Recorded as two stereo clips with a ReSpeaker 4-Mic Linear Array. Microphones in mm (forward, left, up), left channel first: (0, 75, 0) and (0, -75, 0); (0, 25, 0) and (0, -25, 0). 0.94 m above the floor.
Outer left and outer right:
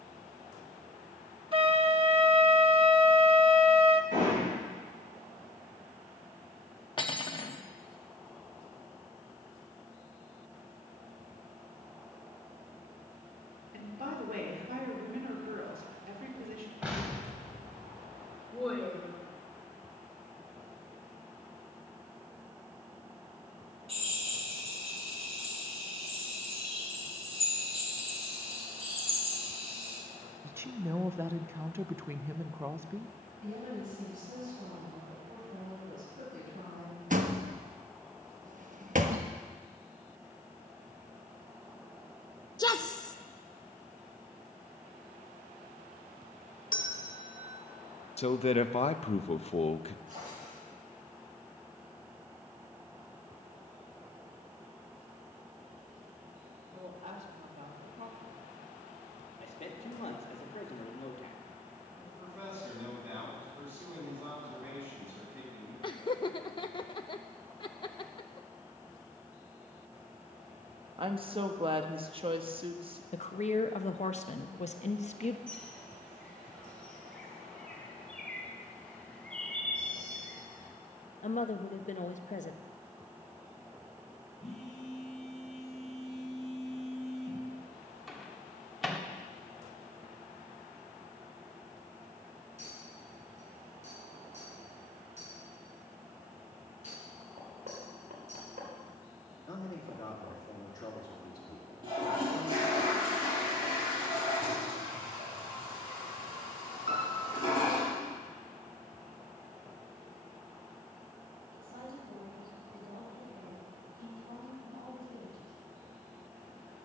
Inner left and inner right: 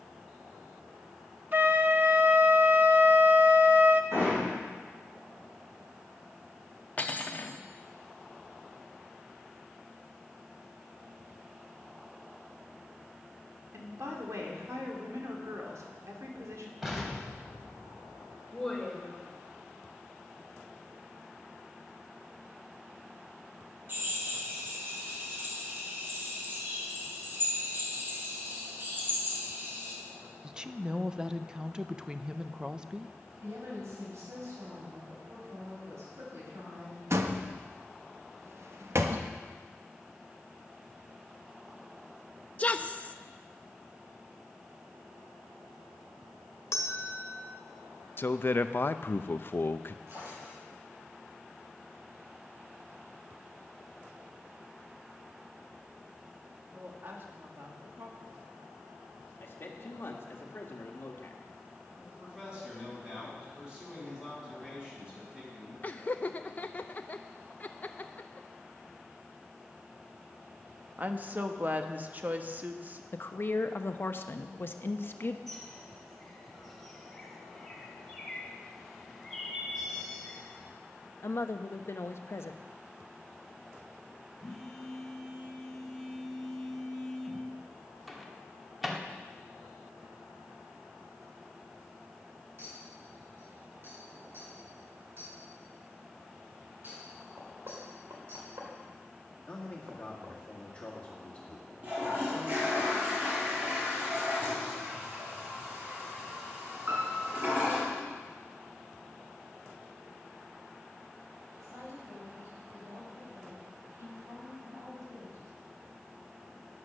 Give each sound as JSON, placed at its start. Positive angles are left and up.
{"t": 1.5, "sound": "a flute", "side_deg": -40, "distance_m": 0.6}
{"t": 4.1, "sound": "hammering", "side_deg": -65, "distance_m": 7.5}
{"t": 7.0, "sound": "cutlery clinking", "side_deg": 30, "distance_m": 0.8}
{"t": 13.7, "sound": "a woman speaking", "side_deg": -75, "distance_m": 2.5}
{"t": 16.8, "sound": "an explosion", "side_deg": -10, "distance_m": 3.0}
{"t": 18.5, "sound": "a woman speaking", "side_deg": 0, "distance_m": 3.5}
{"t": 23.9, "sound": "a drill", "side_deg": -40, "distance_m": 3.5}
{"t": 30.4, "sound": "a woman speaking", "side_deg": -15, "distance_m": 0.5}
{"t": 33.4, "sound": "a woman speaking", "side_deg": -65, "distance_m": 5.5}
{"t": 37.1, "sound": "a door slam", "side_deg": -60, "distance_m": 0.9}
{"t": 42.6, "sound": "a woman speaking", "side_deg": 25, "distance_m": 0.7}
{"t": 46.7, "sound": "a bell", "side_deg": 65, "distance_m": 1.6}
{"t": 48.2, "sound": "a man speaking", "side_deg": 45, "distance_m": 0.5}
{"t": 50.1, "sound": "a drawer", "side_deg": -55, "distance_m": 6.5}
{"t": 56.7, "sound": "a woman speaking", "side_deg": -45, "distance_m": 1.9}
{"t": 59.4, "sound": "a man speaking", "side_deg": 45, "distance_m": 1.7}
{"t": 61.9, "sound": "a man speaking", "side_deg": -15, "distance_m": 5.5}
{"t": 65.8, "sound": "laughter", "side_deg": 35, "distance_m": 0.5}
{"t": 71.0, "sound": "a woman speaking", "side_deg": -35, "distance_m": 0.9}
{"t": 73.1, "sound": "a woman speaking", "side_deg": 50, "distance_m": 0.8}
{"t": 75.5, "sound": "a bird", "side_deg": 5, "distance_m": 2.0}
{"t": 81.2, "sound": "a woman speaking", "side_deg": 55, "distance_m": 0.8}
{"t": 84.4, "sound": "a phone buzzing", "side_deg": 0, "distance_m": 3.0}
{"t": 88.1, "sound": "a microwave", "side_deg": 0, "distance_m": 1.4}
{"t": 92.6, "sound": "a clink", "side_deg": -45, "distance_m": 6.5}
{"t": 97.4, "sound": "knocking", "side_deg": -85, "distance_m": 3.0}
{"t": 99.5, "sound": "a man speaking", "side_deg": 25, "distance_m": 2.0}
{"t": 101.8, "sound": "a toilet flushing", "side_deg": -35, "distance_m": 5.0}
{"t": 106.9, "sound": "a piano", "side_deg": -45, "distance_m": 3.0}
{"t": 111.5, "sound": "a woman speaking", "side_deg": -80, "distance_m": 6.0}